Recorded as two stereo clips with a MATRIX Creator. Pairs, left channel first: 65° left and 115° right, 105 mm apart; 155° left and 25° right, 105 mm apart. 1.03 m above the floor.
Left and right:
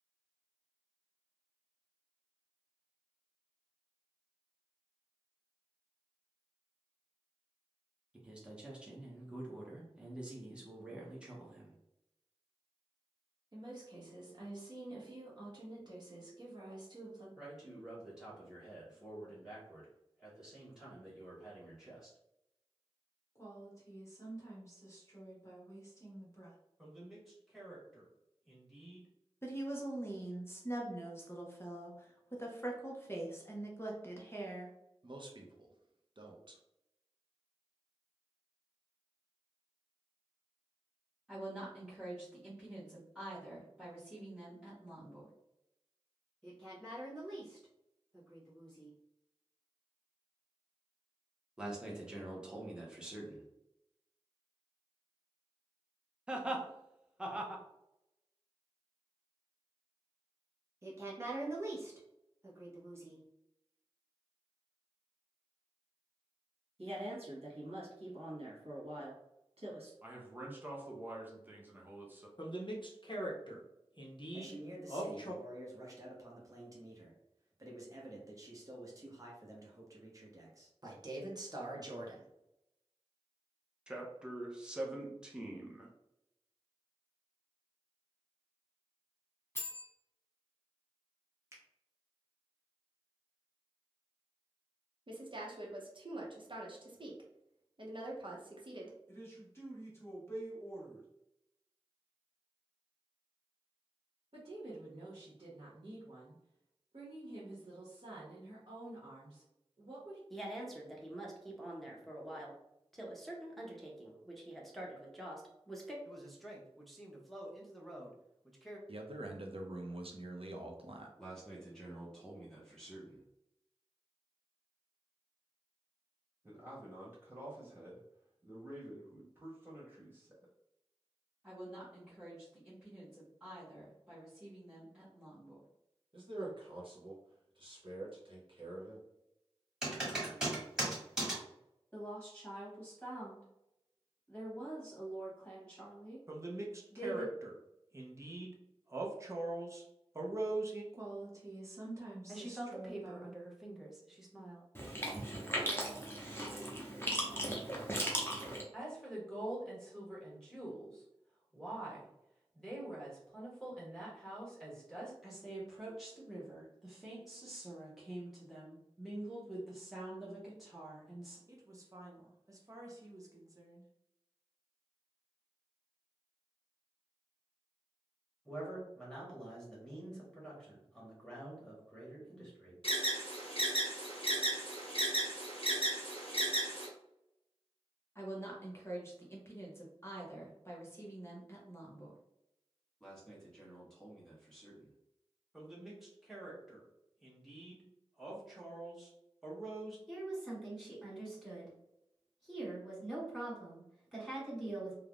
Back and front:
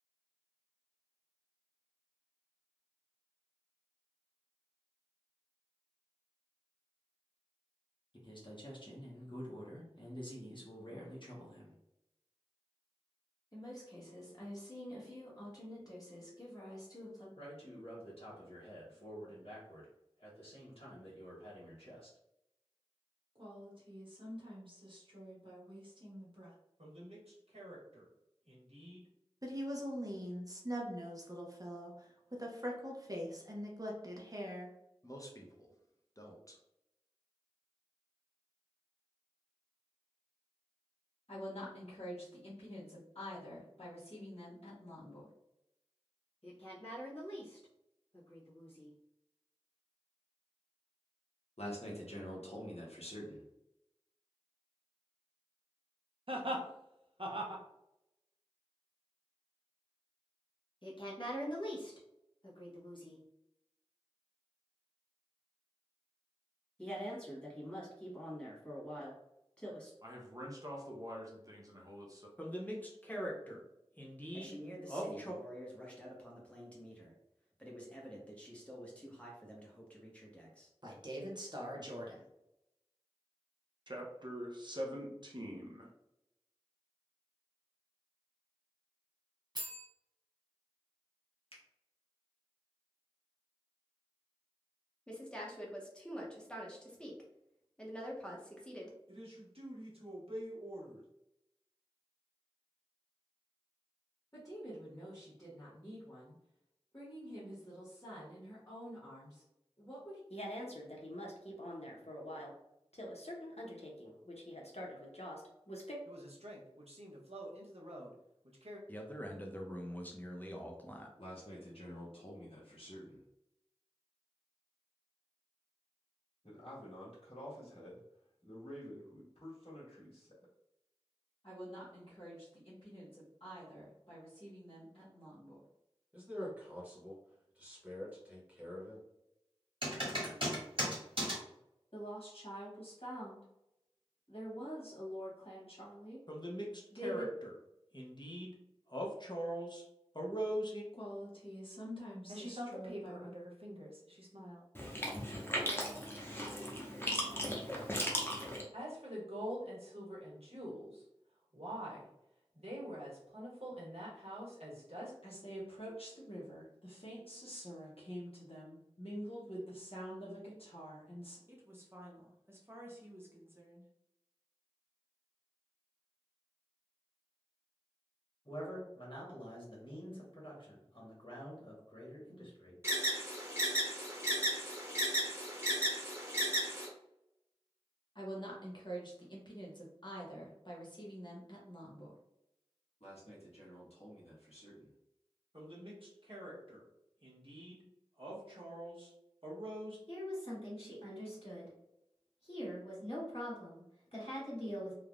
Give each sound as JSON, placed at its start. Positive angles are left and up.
{"t": 8.1, "sound": "a man speaking", "azimuth_deg": 170, "distance_m": 0.7}
{"t": 13.5, "sound": "a woman speaking", "azimuth_deg": -155, "distance_m": 1.1}
{"t": 17.4, "sound": "a man speaking", "azimuth_deg": 165, "distance_m": 0.8}
{"t": 23.4, "sound": "a woman speaking", "azimuth_deg": 10, "distance_m": 1.2}
{"t": 26.8, "sound": "a man speaking", "azimuth_deg": -20, "distance_m": 1.3}
{"t": 29.4, "sound": "a woman speaking", "azimuth_deg": 10, "distance_m": 0.6}
{"t": 35.0, "sound": "a man speaking", "azimuth_deg": -150, "distance_m": 0.6}
{"t": 41.3, "sound": "a woman speaking", "azimuth_deg": 165, "distance_m": 1.1}
{"t": 46.4, "sound": "a woman speaking", "azimuth_deg": 150, "distance_m": 1.0}
{"t": 51.6, "sound": "a man speaking", "azimuth_deg": 165, "distance_m": 0.8}
{"t": 56.3, "sound": "laughter", "azimuth_deg": -35, "distance_m": 0.5}
{"t": 60.8, "sound": "a woman speaking", "azimuth_deg": -175, "distance_m": 0.8}
{"t": 66.8, "sound": "a woman speaking", "azimuth_deg": -125, "distance_m": 1.2}
{"t": 70.0, "sound": "a man speaking", "azimuth_deg": -50, "distance_m": 0.6}
{"t": 72.4, "sound": "a man speaking", "azimuth_deg": 90, "distance_m": 0.6}
{"t": 74.3, "sound": "a man speaking", "azimuth_deg": -135, "distance_m": 0.7}
{"t": 80.8, "sound": "a man speaking", "azimuth_deg": -65, "distance_m": 0.8}
{"t": 83.9, "sound": "a man speaking", "azimuth_deg": -35, "distance_m": 0.6}
{"t": 89.5, "sound": "a bell", "azimuth_deg": 10, "distance_m": 1.3}
{"t": 91.5, "sound": "a finger snap", "azimuth_deg": -175, "distance_m": 0.7}
{"t": 95.1, "sound": "a woman speaking", "azimuth_deg": -125, "distance_m": 0.7}
{"t": 99.1, "sound": "a man speaking", "azimuth_deg": 0, "distance_m": 1.0}
{"t": 104.3, "sound": "a woman speaking", "azimuth_deg": -140, "distance_m": 1.1}
{"t": 110.3, "sound": "a woman speaking", "azimuth_deg": 155, "distance_m": 0.7}
{"t": 116.0, "sound": "a man speaking", "azimuth_deg": -20, "distance_m": 0.7}
{"t": 118.9, "sound": "a man speaking", "azimuth_deg": -130, "distance_m": 0.5}
{"t": 121.2, "sound": "a man speaking", "azimuth_deg": 150, "distance_m": 0.6}
{"t": 126.4, "sound": "a man speaking", "azimuth_deg": 180, "distance_m": 1.4}
{"t": 131.4, "sound": "a woman speaking", "azimuth_deg": 165, "distance_m": 1.1}
{"t": 136.1, "sound": "a man speaking", "azimuth_deg": -95, "distance_m": 0.8}
{"t": 139.8, "sound": "typing on a keyboard", "azimuth_deg": -30, "distance_m": 1.3}
{"t": 141.9, "sound": "a woman speaking", "azimuth_deg": 145, "distance_m": 1.1}
{"t": 146.3, "sound": "a man speaking", "azimuth_deg": -170, "distance_m": 0.6}
{"t": 150.9, "sound": "a woman speaking", "azimuth_deg": -175, "distance_m": 0.8}
{"t": 152.3, "sound": "a woman speaking", "azimuth_deg": -25, "distance_m": 0.7}
{"t": 154.8, "sound": "chewing", "azimuth_deg": 110, "distance_m": 0.5}
{"t": 158.7, "sound": "a woman speaking", "azimuth_deg": -15, "distance_m": 1.2}
{"t": 165.2, "sound": "a woman speaking", "azimuth_deg": 160, "distance_m": 0.7}
{"t": 171.5, "sound": "a woman speaking", "azimuth_deg": -75, "distance_m": 0.7}
{"t": 178.4, "sound": "a man speaking", "azimuth_deg": 150, "distance_m": 1.1}
{"t": 182.8, "sound": "an alarm", "azimuth_deg": 45, "distance_m": 0.9}
{"t": 188.2, "sound": "a woman speaking", "azimuth_deg": 130, "distance_m": 0.8}
{"t": 193.0, "sound": "a man speaking", "azimuth_deg": 150, "distance_m": 1.3}
{"t": 195.5, "sound": "a man speaking", "azimuth_deg": -25, "distance_m": 1.1}
{"t": 200.1, "sound": "a woman speaking", "azimuth_deg": 160, "distance_m": 1.6}